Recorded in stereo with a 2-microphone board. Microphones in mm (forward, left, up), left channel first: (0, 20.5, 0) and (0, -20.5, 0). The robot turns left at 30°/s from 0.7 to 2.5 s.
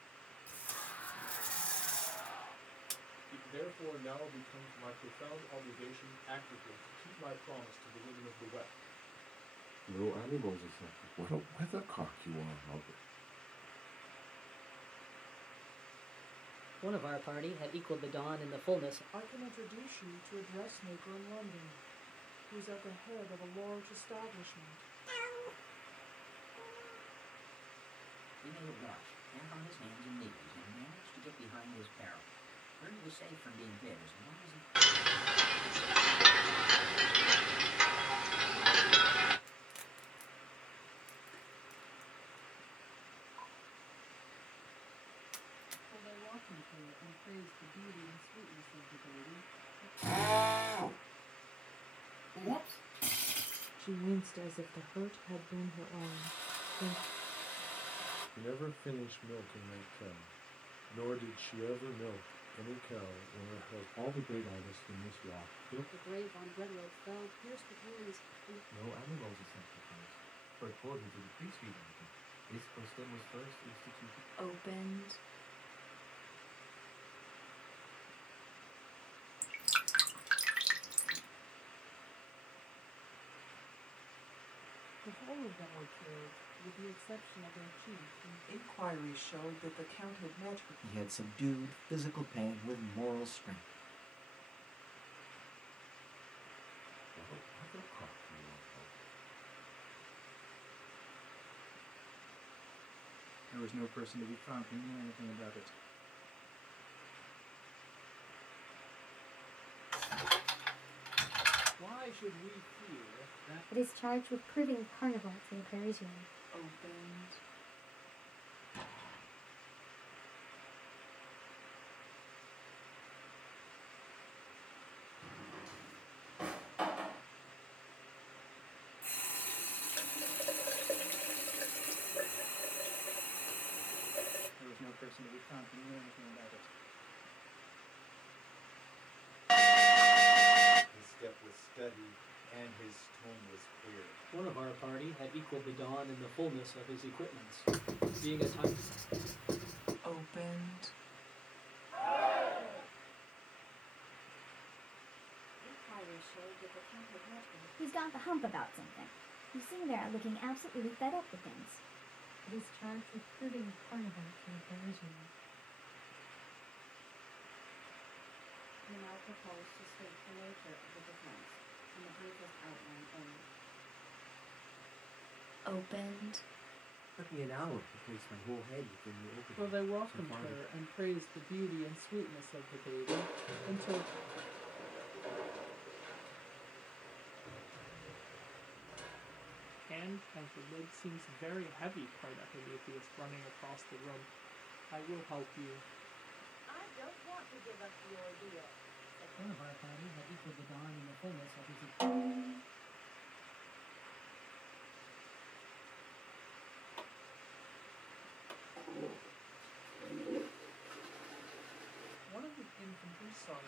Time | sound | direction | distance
0.5 | tape being pulled | 60° left | 1.6 m
3.3 | a man speaking | 15° left (ahead or behind) | 1.7 m
9.9 | a man speaking | 70° left (ahead or behind) | 0.9 m
11.2 | a man speaking | 55° right (ahead or behind) | 0.7 m
16.8 | a man speaking | 25° right (ahead or behind) | 0.5 m
19.1 | a woman speaking | 55° right (ahead or behind) | 1.1 m
25.1 | a cat meowing | 20° left (ahead or behind) | 0.7 m
28.4 | a man speaking | 20° left (ahead or behind) | 1.6 m
34.8 | a chime | 15° right (ahead or behind) | 0.7 m
39.5 | a crack | 15° right (ahead or behind) | 0.5 m
45.9 | a woman speaking | 65° left (ahead or behind) | 1.8 m
50.0 | a drill | 80° left | 1.8 m
52.4 | breaking glass | 50° left (ahead or behind) | 1.9 m
53.8 | a woman speaking | 15° right (ahead or behind) | 0.6 m
56.0 | sawing | 75° left (ahead or behind) | 1.9 m
58.4 | a man speaking | 45° left (ahead or behind) | 0.6 m
64.0 | a man speaking | 35° left (ahead or behind) | 0.6 m
65.9 | a woman speaking | 10° left (ahead or behind) | 0.7 m
68.7 | a man speaking | 30° right (ahead or behind) | 1.1 m
74.4 | a woman speaking | 40° left (ahead or behind) | 1.1 m
79.4 | dripping | 25° right (ahead or behind) | 0.7 m
85.0 | a woman speaking | 65° left (ahead or behind) | 0.7 m
88.5 | a woman speaking | 75° left (ahead or behind) | 1.7 m
90.8 | a man speaking | 10° left (ahead or behind) | 0.7 m
97.2 | a man speaking | 55° left (ahead or behind) | 1.1 m
103.5 | a man speaking | 5° right (ahead or behind) | 1.0 m
109.9 | typing on a keyboard | 30° left (ahead or behind) | 1.4 m
111.8 | a man speaking | 30° right (ahead or behind) | 0.6 m
113.7 | a woman speaking | 70° left (ahead or behind) | 0.9 m
116.5 | a woman speaking | 60° left (ahead or behind) | 1.5 m
118.7 | an explosion | 65° left (ahead or behind) | 2 m
125.2 | a drawer | 25° right (ahead or behind) | 0.8 m
129.0 | a running tap | 65° left (ahead or behind) | 0.6 m
134.6 | a man speaking | 30° left (ahead or behind) | 0.8 m
139.5 | an alarm | 20° left (ahead or behind) | 0.8 m
140.9 | a man speaking | 25° left (ahead or behind) | 1.7 m
144.3 | a man speaking | 30° left (ahead or behind) | 1.1 m
147.7 | writing | 35° left (ahead or behind) | 1.7 m
150.0 | a woman speaking | 5° left (ahead or behind) | 1.1 m
151.9 | a shout | 75° left (ahead or behind) | 2 m
155.6 | a woman speaking | 70° left (ahead or behind) | 1.5 m
157.8 | a woman speaking | 35° left (ahead or behind) | 0.6 m
162.5 | a woman speaking | 50° left (ahead or behind) | 1.6 m
168.9 | a woman speaking | 80° left | 1.2 m
175.7 | a woman speaking | 15° right (ahead or behind) | 0.7 m
177.2 | a man speaking | 15° left (ahead or behind) | 1.6 m
179.6 | a woman speaking | 65° right (ahead or behind) | 0.6 m
183.1 | crushing | 35° right (ahead or behind) | 0.8 m
189.9 | a woman speaking | 10° left (ahead or behind) | 0.5 m
196.7 | a woman speaking | 55° left (ahead or behind) | 1.3 m
199.4 | a man speaking | 50° left (ahead or behind) | 1.7 m
202.0 | a snare drum | 60° right (ahead or behind) | 0.9 m
207.0 | chopping | 60° left (ahead or behind) | 1.9 m
208.8 | a toilet flushing | 30° right (ahead or behind) | 0.8 m
212.3 | a woman speaking | 25° left (ahead or behind) | 1.3 m